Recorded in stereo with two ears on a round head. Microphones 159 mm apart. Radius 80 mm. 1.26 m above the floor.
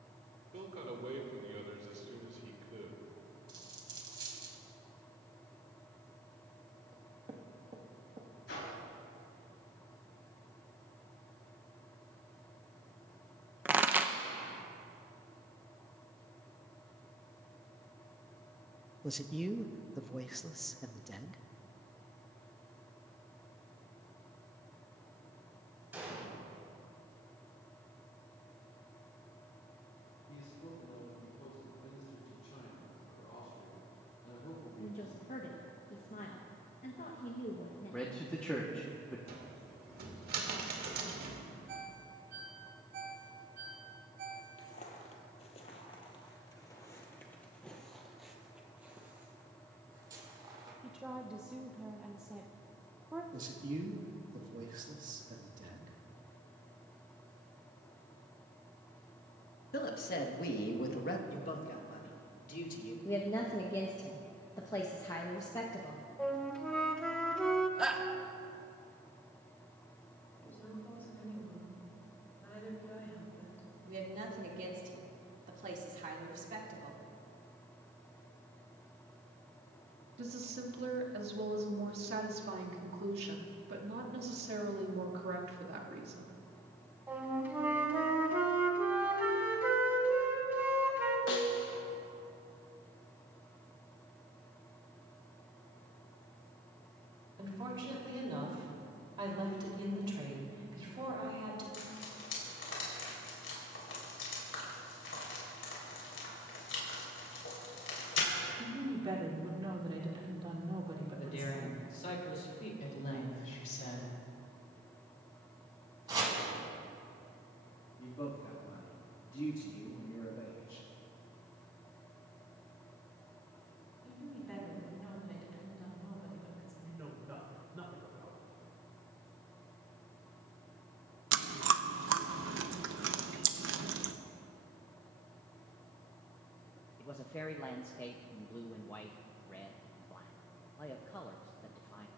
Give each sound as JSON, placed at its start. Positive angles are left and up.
{"t": 0.5, "sound": "a man speaking", "side_deg": -40, "distance_m": 2.0}
{"t": 3.5, "sound": "a dropped coin", "side_deg": -25, "distance_m": 2.5}
{"t": 6.9, "sound": "knocking", "side_deg": -35, "distance_m": 1.7}
{"t": 8.5, "sound": "a whoosh", "side_deg": 75, "distance_m": 5.5}
{"t": 13.7, "sound": "a pop", "side_deg": -10, "distance_m": 0.7}
{"t": 19.0, "sound": "a man speaking", "side_deg": 0, "distance_m": 0.6}
{"t": 25.9, "sound": "an explosion", "side_deg": -10, "distance_m": 4.5}
{"t": 30.3, "sound": "a man speaking", "side_deg": 40, "distance_m": 2.5}
{"t": 34.8, "sound": "a woman speaking", "side_deg": 40, "distance_m": 1.0}
{"t": 37.9, "sound": "a man speaking", "side_deg": 10, "distance_m": 1.1}
{"t": 39.3, "sound": "a cupboard door", "side_deg": -55, "distance_m": 2.5}
{"t": 41.7, "sound": "a ringtone", "side_deg": -50, "distance_m": 1.8}
{"t": 44.6, "sound": "footsteps", "side_deg": 45, "distance_m": 2.0}
{"t": 50.8, "sound": "a woman speaking", "side_deg": -5, "distance_m": 0.7}
{"t": 53.3, "sound": "a man speaking", "side_deg": -50, "distance_m": 1.8}
{"t": 59.7, "sound": "a woman speaking", "side_deg": 55, "distance_m": 1.4}
{"t": 61.3, "sound": "a man speaking", "side_deg": 55, "distance_m": 2.0}
{"t": 63.0, "sound": "a woman speaking", "side_deg": 20, "distance_m": 1.1}
{"t": 66.2, "sound": "a flute", "side_deg": 5, "distance_m": 1.1}
{"t": 67.8, "sound": "a shout", "side_deg": -5, "distance_m": 1.2}
{"t": 70.4, "sound": "a woman speaking", "side_deg": 10, "distance_m": 3.5}
{"t": 73.9, "sound": "a woman speaking", "side_deg": -45, "distance_m": 2.5}
{"t": 80.2, "sound": "a woman speaking", "side_deg": -70, "distance_m": 2.0}
{"t": 87.1, "sound": "a flute", "side_deg": -10, "distance_m": 1.6}
{"t": 91.3, "sound": "a snare drum", "side_deg": 85, "distance_m": 1.4}
{"t": 97.4, "sound": "a woman speaking", "side_deg": -30, "distance_m": 3.5}
{"t": 101.7, "sound": "frying", "side_deg": 85, "distance_m": 4.0}
{"t": 108.6, "sound": "a woman speaking", "side_deg": -30, "distance_m": 3.0}
{"t": 111.2, "sound": "a man speaking", "side_deg": 45, "distance_m": 3.0}
{"t": 112.8, "sound": "a woman speaking", "side_deg": 50, "distance_m": 3.0}
{"t": 116.1, "sound": "chopping", "side_deg": -25, "distance_m": 6.0}
{"t": 118.0, "sound": "a man speaking", "side_deg": 30, "distance_m": 1.9}
{"t": 124.0, "sound": "a woman speaking", "side_deg": 0, "distance_m": 5.0}
{"t": 126.8, "sound": "a man speaking", "side_deg": -15, "distance_m": 4.0}
{"t": 131.3, "sound": "chewing", "side_deg": -80, "distance_m": 0.8}
{"t": 137.0, "sound": "a man speaking", "side_deg": 15, "distance_m": 0.7}